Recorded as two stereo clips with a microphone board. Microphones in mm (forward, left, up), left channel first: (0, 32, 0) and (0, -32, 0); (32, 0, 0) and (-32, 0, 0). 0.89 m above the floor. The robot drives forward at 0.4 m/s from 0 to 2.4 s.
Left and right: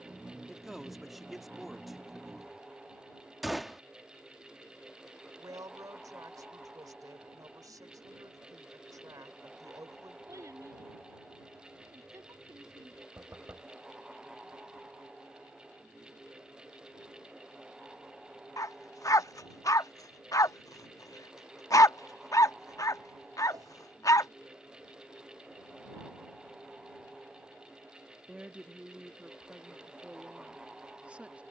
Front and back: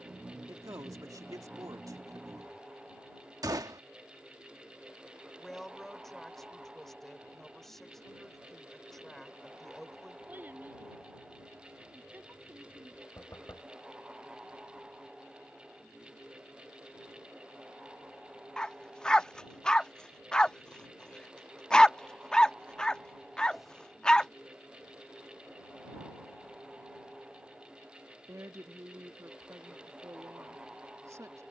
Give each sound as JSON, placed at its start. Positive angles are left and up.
{"t": 0.5, "sound": "a man speaking", "azimuth_deg": -175}
{"t": 3.4, "sound": "a gunshot", "azimuth_deg": 180}
{"t": 5.4, "sound": "a woman speaking", "azimuth_deg": -85}
{"t": 10.3, "sound": "a child speaking", "azimuth_deg": -120}
{"t": 13.2, "sound": "knocking", "azimuth_deg": -45}
{"t": 18.6, "sound": "a dog barking", "azimuth_deg": 75}
{"t": 23.5, "sound": "a whoosh", "azimuth_deg": -95}
{"t": 28.3, "sound": "a woman speaking", "azimuth_deg": -155}